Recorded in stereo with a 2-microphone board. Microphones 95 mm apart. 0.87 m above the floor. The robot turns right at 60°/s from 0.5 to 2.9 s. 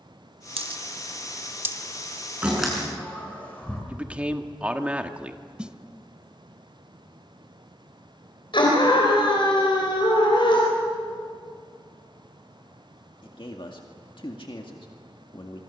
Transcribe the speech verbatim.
You became automatically. It gave us two chances when we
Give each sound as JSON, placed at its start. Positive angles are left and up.
{"t": 0.6, "sound": "a dropped coin", "side_deg": -70, "distance_m": 0.8}
{"t": 2.4, "sound": "a door slam", "side_deg": -15, "distance_m": 7.0}
{"t": 3.9, "sound": "a man speaking", "side_deg": -15, "distance_m": 1.5}
{"t": 5.6, "sound": "a snare drum", "side_deg": -10, "distance_m": 0.9}
{"t": 8.5, "sound": "a scream", "side_deg": 60, "distance_m": 4.0}
{"t": 13.2, "sound": "a man speaking", "side_deg": 60, "distance_m": 2.0}